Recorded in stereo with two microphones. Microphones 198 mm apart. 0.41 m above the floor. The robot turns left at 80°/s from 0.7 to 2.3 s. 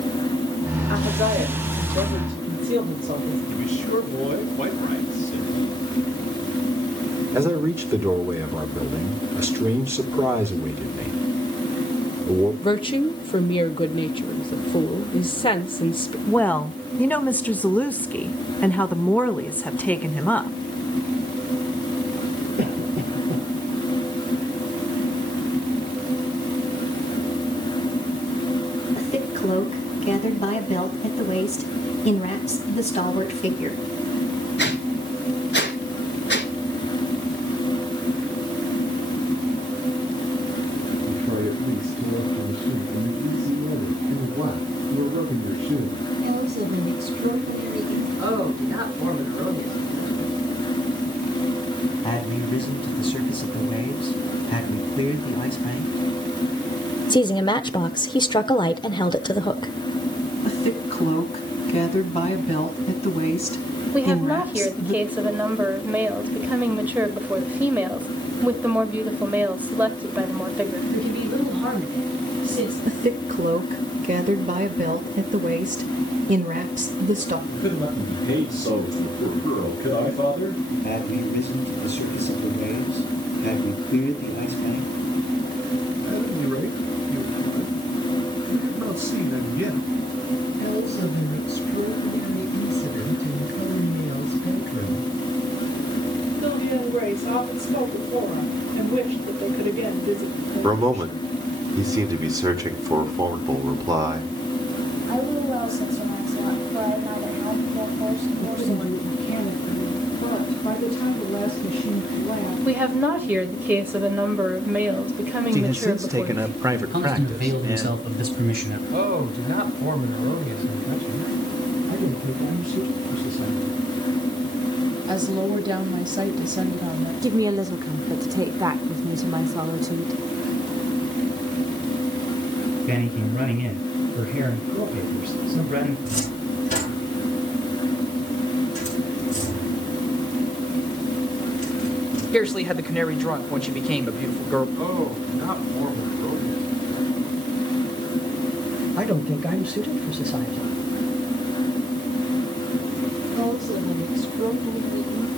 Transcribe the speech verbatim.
Ahaziah endeavored to conceal himself. To be sure, boy, quite right, said he. As I reached the doorway of our building, a strange surprise awaited me. War- Virtue, for mere good nature is a fool, is sense and spirit. Well, you know Mister Zalewski, and how the Morleys have taken him up. A thick cloak, gathered by a belt at the waist, enwraps the stalwart figure. Seizing a matchbox, he struck a light and held it to the hook. A thick cloak, gathered by a belt at the waist. We have not here the case of a number of males becoming mature before the females, with the more beautiful males selected by the more vigorous. There can be little harm in it, since a thick cloak, gathered by a belt at the waist, enwraps the stalk. Couldn't let me be paid so to the poor girl, could I, Father? Had we risen to the surface of the waves? Had we cleared the ice bank? At any rate, seen them yet. Tales of an extraordinary incident in Colonel Neil's bedroom. Sylvia and Grace often spoke of Flora and wished that they could again visit the For a moment, he seemed to be searching for a formidable reply. I will well, said Sir Lancelot, for I have neither help nor force nor sword. But by the time the last machine collapsed, we have not here the case of a number of males becoming he mature before. He has taken a private practice. To avail himself of this permission. Oh, do not form an erroneous impression. I didn't think I was suited for society. As lower down my sight descended on them. Give me a little comfort to take back with me to my solitude. Fanny came running in, her hair in curl papers, some bread and... Scarcely had the canary drunk when she became a beautiful girl. Oh, not formal erroneous. I don't think I'm suited for society. Also, an extraordinary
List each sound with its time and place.
0.9 s a woman speaking: 50° right, 10 m; by 3.4 s 160° right, 10 m
3.5 s a man speaking: 35° left (ahead or behind), 3.5 m
7.3 s a man speaking: 15° right (ahead or behind), 1.4 m
12.6 s a woman speaking: 25° left (ahead or behind), 0.9 m
16.3 s a woman speaking: 10° left (ahead or behind), 0.9 m
22.6 s a cough: 55° right (ahead or behind), 4.5 m
28.9 s a woman speaking: 35° left (ahead or behind), 2.5 m
34.6 s a whoosh: 60° left (ahead or behind), 1.3 m
41.1 s a man speaking: 30° right (ahead or behind), 4 m
46.2 s a woman speaking: 50° right (ahead or behind), 1.8 m
48.2 s a man speaking: 20° right (ahead or behind), 6 m
52.0 s a man speaking: 25° left (ahead or behind), 3 m
57.1 s a woman speaking: 20° left (ahead or behind), 0.9 m
60.4 s a woman speaking: 30° left (ahead or behind), 3.5 m
63.9 s a woman speaking: 10° right (ahead or behind), 1.3 m
70.9 s a woman speaking: 5° left (ahead or behind), 6.5 m
72.8 s a woman speaking: 40° right (ahead or behind), 1.2 m
77.5 s a man speaking: 15° left (ahead or behind), 5.5 m
80.8 s a man speaking: 55° left (ahead or behind), 5.5 m
86.0 s a man speaking: 10° right (ahead or behind), 5.5 m
90.6 s a woman speaking: 55° left (ahead or behind), 5.5 m
96.4 s a woman speaking: 35° right (ahead or behind), 7 m
100.6 s a man speaking: 20° right (ahead or behind), 1.5 m
105.1 s a woman speaking: 15° right (ahead or behind), 3 m
108.4 s a woman speaking: 30° left (ahead or behind), 4 m
112.7 s a woman speaking: 10° right (ahead or behind), 2 m
115.5 s a man speaking: 15° right (ahead or behind), 0.9 m
116.9 s a man speaking: 50° right (ahead or behind), 3 m
118.9 s a man speaking: 50° right (ahead or behind), 2 m
121.9 s a man speaking: 45° right (ahead or behind), 8.5 m
125.1 s a woman speaking: 20° right (ahead or behind), 2.0 m
127.2 s a woman speaking: 20° right (ahead or behind), 0.7 m
132.9 s a man speaking: 45° right (ahead or behind), 7.5 m
136.1 s a cupboard door: 40° left (ahead or behind), 5 m
142.3 s a man speaking: 5° left (ahead or behind), 1.1 m
144.8 s a man speaking: 20° right (ahead or behind), 4.5 m
149.0 s a man speaking: 5° right (ahead or behind), 2 m
153.3 s a woman speaking: 20° right (ahead or behind), 8.5 m